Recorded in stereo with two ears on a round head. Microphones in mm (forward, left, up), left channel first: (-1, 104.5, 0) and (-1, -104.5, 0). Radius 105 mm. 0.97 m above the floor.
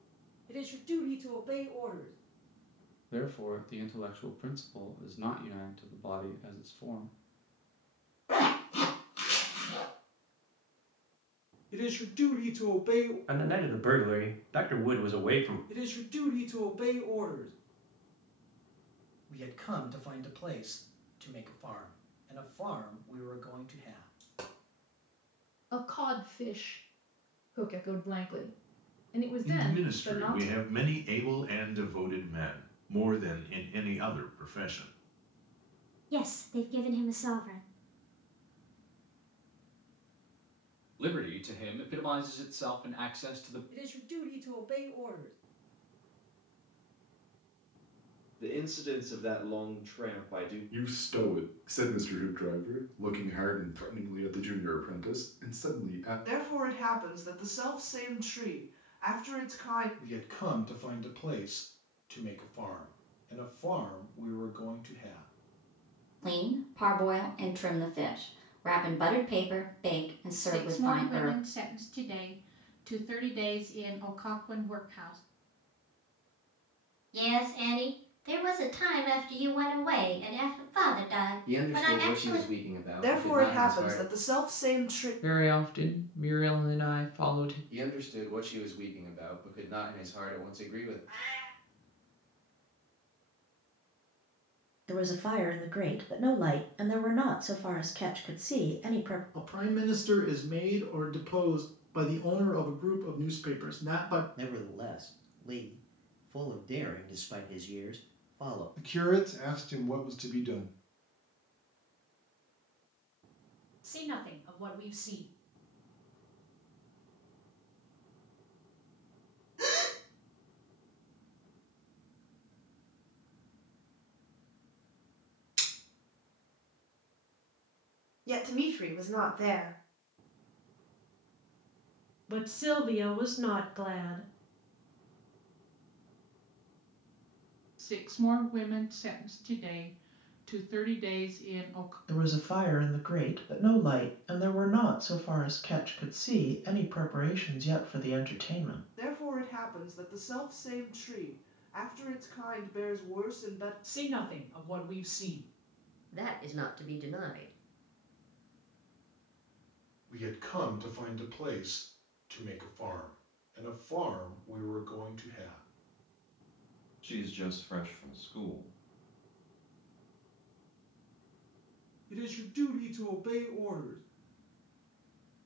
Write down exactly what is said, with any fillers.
It is your duty to obey orders. Therefore, the intellectual principle is not united to the body as its form. It is your duty to obey... On the night of the burglary, Doctor Wood was away from... It is your duty to obey orders. We had come to find a place to make a farm, and a farm we were going to have. A codfish, Hook echoed blankly. And it was then... In the ministry, not... we have many able and devoted men, more than in any other profession. Yes, they've given him a sovereign. Liberty, to him, epitomizes itself in access to the... It is your duty to obey orders. The incidents of that long tramp I do... You stow it, said Mister Hoopdriver, looking hard and threateningly at the junior apprentice, and suddenly at... Therefore it happens that the self-same tree, after its kind... We had come to find a place to make a farm, and a farm we were going to have. Clean, parboil, and trim the fish. Wrap in buttered paper, bake, and serve Six with fine herb. Six more women sentenced today to thirty days in Occoquan workhouse. Yes, Annie, there was a time after you went away and after Father died. He understood what actually... she was weeping about. Therefore it happens that the self-same tree... Very often, Muriel and I followed him. He understood what she was weeping about, but could not in his heart at once agree with her. There was a fire in the grate, but no light, and there were not, so far as Ketch could see, any prep... A prime minister is made or deposed by the owner of a group of newspapers, not by... Nevertheless, Lee, full of daring despite his years, followed. The curates asked him what was to be done. Say nothing of what we've seen. Yet Dmitri was not there. But Sylvia was not glad. Six more women sentenced today to thirty days in Oc... There was a fire in the grate, but no light, and there were not, so far as Ketch could see, any preparations yet for the entertainment. Therefore it happens that the self-same tree, after its kind, bears worse and better... Say nothing of what we've seen. That is not to be denied. We had come to find a place to make a farm, and a farm we were going to have. She's just fresh from school. It is your duty to obey orders.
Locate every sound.
0.5 s a man speaking: centre (ahead or behind), 0.8 m; by 2.1 s 25° right (ahead or behind), 1.6 m
3.1 s a man speaking: 30° left (ahead or behind), 0.5 m
8.3 s a zipper: 25° left (ahead or behind), 0.8 m
11.7 s a man speaking: 30° left (ahead or behind), 0.5 m
13.3 s a man speaking: 55° right (ahead or behind), 0.8 m
15.7 s a man speaking: 35° right (ahead or behind), 1.6 m
19.3 s a man speaking: centre (ahead or behind), 1.0 m
24.2 s a dropped coin: 20° right (ahead or behind), 0.9 m
25.7 s a woman speaking: 35° left (ahead or behind), 0.6 m
29.4 s a man speaking: 60° right (ahead or behind), 0.9 m
36.1 s a woman speaking: 50° right (ahead or behind), 0.8 m
41.0 s a man speaking: 70° right (ahead or behind), 2 m
43.7 s a man speaking: 40° right (ahead or behind), 0.6 m
48.4 s a man speaking: 30° right (ahead or behind), 1.5 m
50.7 s a man speaking: 55° right (ahead or behind), 1.3 m
56.2 s a woman speaking: 60° right (ahead or behind), 1.9 m
60.0 s a man speaking: 35° left (ahead or behind), 0.9 m
66.2 s a woman speaking: 25° right (ahead or behind), 1.3 m
70.4 s a woman speaking: 20° right (ahead or behind), 1.3 m
77.1 s a woman speaking: 70° right (ahead or behind), 2 m
81.5 s a man speaking: 65° right (ahead or behind), 1.1 m
83.0 s a woman speaking: 65° right (ahead or behind), 1.2 m
85.2 s a woman speaking: 75° left (ahead or behind), 0.7 m
87.7 s a man speaking: 40° right (ahead or behind), 1.6 m
91.1 s a cat meowing: 30° right (ahead or behind), 0.9 m
94.9 s a woman speaking: 5° right (ahead or behind), 0.5 m
99.3 s a man speaking: 75° right (ahead or behind), 1.9 m
104.4 s a man speaking: 20° right (ahead or behind), 0.6 m
108.8 s a man speaking: centre (ahead or behind), 0.8 m
113.8 s a woman speaking: 55° right (ahead or behind), 1.4 m
119.6 s a gasp: 65° right (ahead or behind), 1.6 m
125.6 s scissors: 35° right (ahead or behind), 2 m
128.3 s a woman speaking: 70° right (ahead or behind), 1.4 m
132.3 s a woman speaking: 5° right (ahead or behind), 0.7 m
137.8 s a woman speaking: 55° right (ahead or behind), 0.8 m
142.1 s a woman speaking: 10° left (ahead or behind), 0.8 m
149.0 s a woman speaking: 15° left (ahead or behind), 0.5 m
153.8 s a woman speaking: 25° right (ahead or behind), 1.7 m
156.1 s a woman speaking: 50° right (ahead or behind), 0.5 m
160.1 s a man speaking: 35° right (ahead or behind), 2 m
167.0 s a man speaking: 25° left (ahead or behind), 0.8 m
172.1 s a man speaking: 15° right (ahead or behind), 1.2 m